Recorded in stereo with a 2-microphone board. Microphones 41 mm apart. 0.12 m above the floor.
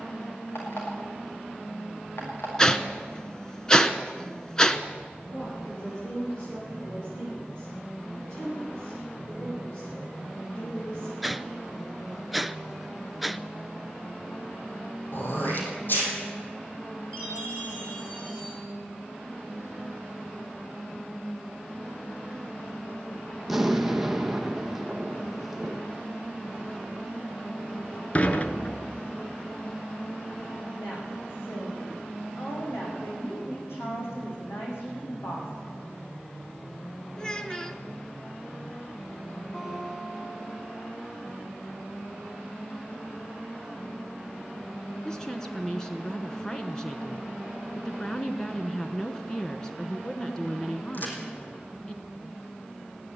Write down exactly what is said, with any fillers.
Wow, that's really so interesting. Two weeks. Two weeks. Two weeks. Now, so, oh yeah, for me, Charleston is nicer than Boston. This transformation rather frightened Jacob, but the brownie bade him have no fears, for he would not do him any harm.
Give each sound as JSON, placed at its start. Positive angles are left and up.
{"t": 0.6, "sound": "an alarm clock", "side_deg": 75, "distance_m": 6.5}
{"t": 2.6, "sound": "a whoosh", "side_deg": 15, "distance_m": 1.0}
{"t": 5.3, "sound": "a woman speaking", "side_deg": 45, "distance_m": 9.5}
{"t": 11.2, "sound": "a whoosh", "side_deg": 0, "distance_m": 0.5}
{"t": 15.1, "sound": "throat clearing", "side_deg": 55, "distance_m": 4.0}
{"t": 17.1, "sound": "a chime", "side_deg": 30, "distance_m": 5.5}
{"t": 23.5, "sound": "an explosion", "side_deg": -5, "distance_m": 1.7}
{"t": 28.1, "sound": "dishes clattering", "side_deg": 35, "distance_m": 1.2}
{"t": 30.8, "sound": "a woman speaking", "side_deg": 75, "distance_m": 8.0}
{"t": 37.2, "sound": "a child speaking", "side_deg": 20, "distance_m": 1.3}
{"t": 39.5, "sound": "a guitar", "side_deg": 15, "distance_m": 6.5}
{"t": 45.0, "sound": "a woman speaking", "side_deg": 15, "distance_m": 1.1}
{"t": 50.9, "sound": "a crack", "side_deg": 50, "distance_m": 3.5}